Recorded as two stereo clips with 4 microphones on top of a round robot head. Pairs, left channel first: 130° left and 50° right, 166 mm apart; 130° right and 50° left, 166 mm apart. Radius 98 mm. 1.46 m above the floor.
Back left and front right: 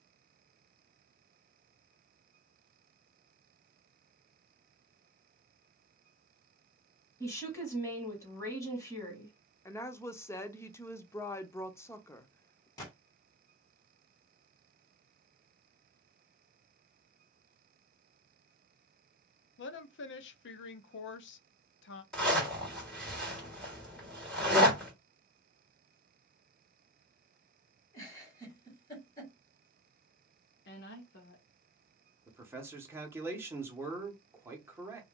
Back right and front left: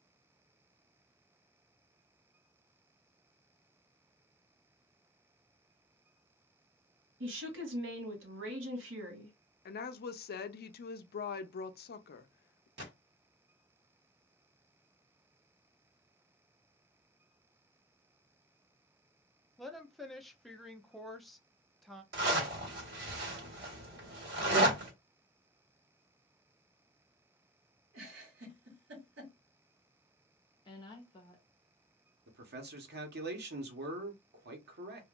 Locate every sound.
7.2 s a woman speaking: 60° left, 1.6 m
9.7 s a woman speaking: 155° right, 0.6 m
12.8 s a gunshot: 65° left, 1.8 m
19.6 s a woman speaking: 140° left, 0.5 m
22.1 s a zipper: 45° left, 1.6 m
27.9 s a giggle: 65° left, 1.8 m
30.6 s a woman speaking: 160° left, 0.8 m
32.3 s a man speaking: 30° left, 1.2 m